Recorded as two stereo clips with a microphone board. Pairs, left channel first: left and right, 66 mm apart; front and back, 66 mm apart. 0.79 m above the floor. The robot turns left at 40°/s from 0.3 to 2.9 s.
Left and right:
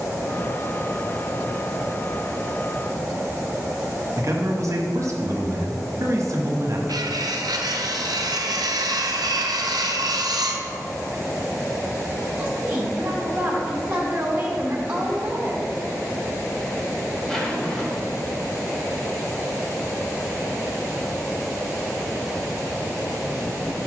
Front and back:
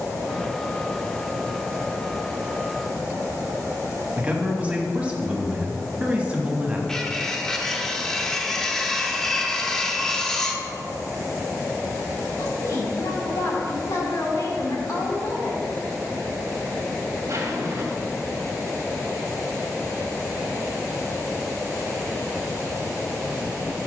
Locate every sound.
4.2 s a man speaking: 115° right, 1.2 m
6.9 s cutlery clinking: 80° right, 0.8 m
12.4 s a woman speaking: 25° right, 1.9 m
17.3 s a zipper: 170° left, 1.3 m